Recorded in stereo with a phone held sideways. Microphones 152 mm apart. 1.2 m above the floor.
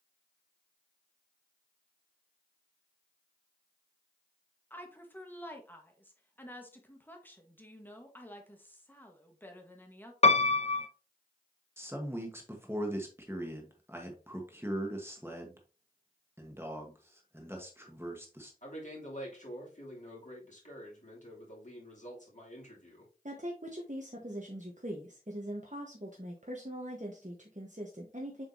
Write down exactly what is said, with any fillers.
I prefer light eyes, and as to complexion, do you know I like a sallow better than any other? Some weeks before this period, I had procured a sled and dogs, and thus traversed the I regained the lake shore, feeling no great discouragement over the lean results of my interview. Now take which of these suppositions you please. It is impossible to make personal identity to consist in anything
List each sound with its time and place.
4.7 s a woman speaking: 15° left (ahead or behind), 1.4 m
10.2 s a piano: 45° left (ahead or behind), 0.5 m
11.8 s a man speaking: 15° right (ahead or behind), 1.2 m
18.6 s a man speaking: 50° left (ahead or behind), 3 m
23.2 s a woman speaking: 50° right (ahead or behind), 1.1 m